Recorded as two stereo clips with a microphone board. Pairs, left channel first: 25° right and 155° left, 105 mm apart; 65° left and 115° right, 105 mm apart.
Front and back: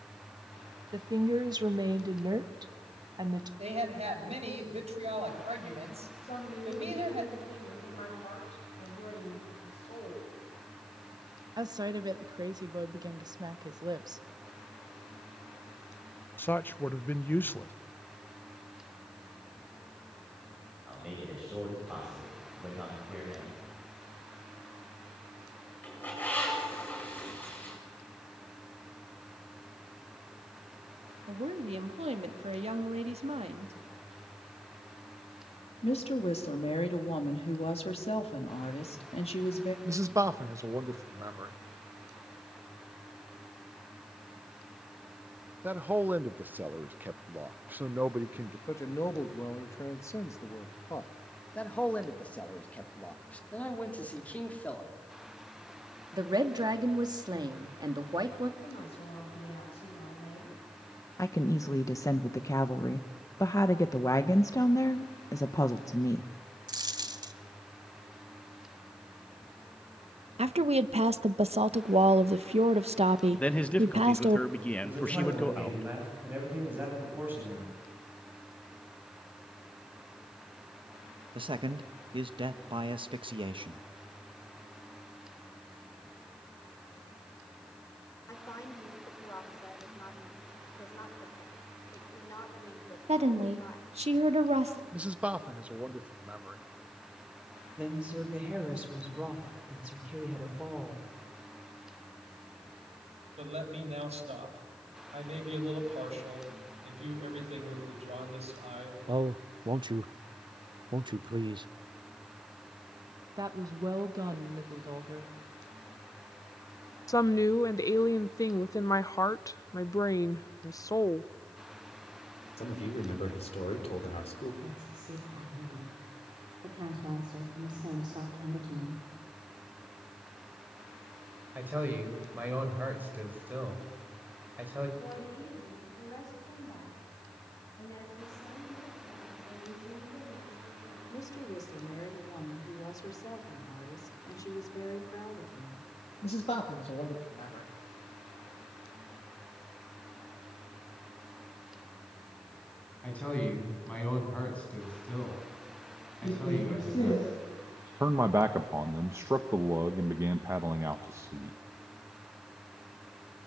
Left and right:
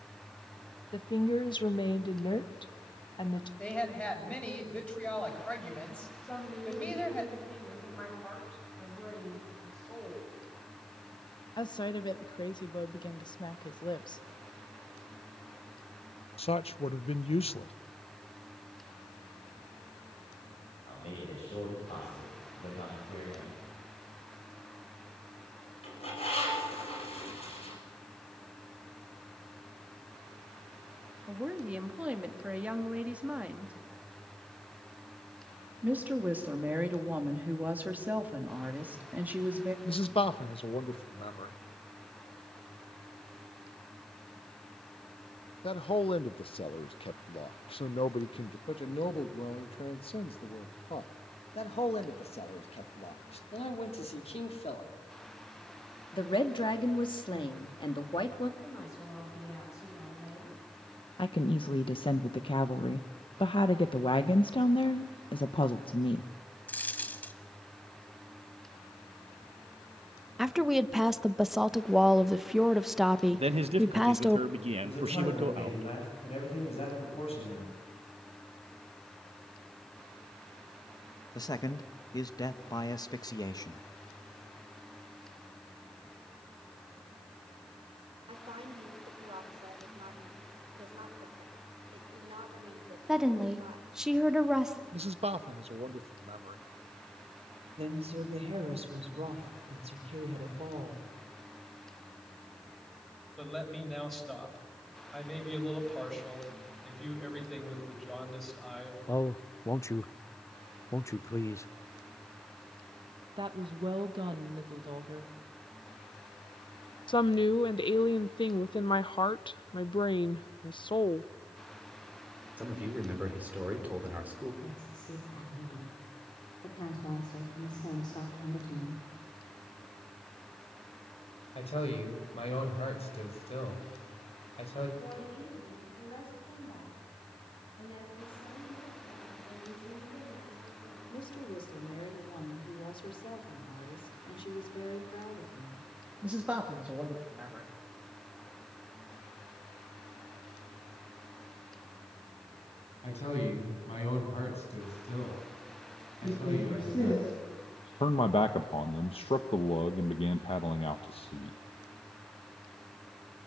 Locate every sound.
0.9 s a woman speaking: 110° left, 1.7 m
3.6 s a woman speaking: 145° left, 7 m
6.2 s a woman speaking: 5° right, 7.5 m
11.6 s a woman speaking: 110° left, 1.0 m
16.4 s a man speaking: 50° left, 0.6 m
20.9 s a man speaking: 75° left, 8 m
25.8 s a bird: 50° left, 7.5 m
31.3 s a woman speaking: 170° left, 2.5 m
35.8 s a woman speaking: 40° right, 3 m
39.9 s a man speaking: 95° left, 1.3 m
45.6 s a man speaking: 85° left, 0.6 m
48.7 s a man speaking: 40° left, 1.5 m
51.5 s a man speaking: 55° left, 1.9 m
53.5 s a man speaking: 55° left, 3 m
56.1 s a woman speaking: 105° left, 2 m
58.6 s a woman speaking: 5° left, 7 m
61.2 s a woman speaking: 35° left, 1.0 m
66.7 s a dropped coin: 135° left, 1.4 m
70.4 s a woman speaking: 160° left, 1.2 m
73.4 s a man speaking: 100° right, 1.2 m
74.8 s a man speaking: 85° left, 10 m
81.3 s a man speaking: 120° left, 1.0 m
88.3 s a woman speaking: 85° right, 5 m
93.1 s a woman speaking: 165° left, 2 m
94.9 s a man speaking: 125° right, 1.2 m
97.8 s a woman speaking: 120° right, 4.5 m
103.4 s a man speaking: 155° left, 5.5 m
109.1 s a man speaking: 125° left, 0.5 m
113.4 s a woman speaking: 150° right, 1.6 m
117.1 s a woman speaking: 35° left, 0.5 m
122.6 s a man speaking: 35° right, 4 m
124.6 s a woman speaking: 110° left, 3.5 m
131.6 s a man speaking: 85° left, 5.5 m
135.0 s a woman speaking: 35° left, 8.5 m
141.1 s a woman speaking: 35° left, 3 m
146.2 s a man speaking: 35° right, 2.5 m
153.0 s a man speaking: 55° left, 9 m
156.2 s a woman speaking: 30° left, 9 m
158.0 s a man speaking: 95° left, 1.1 m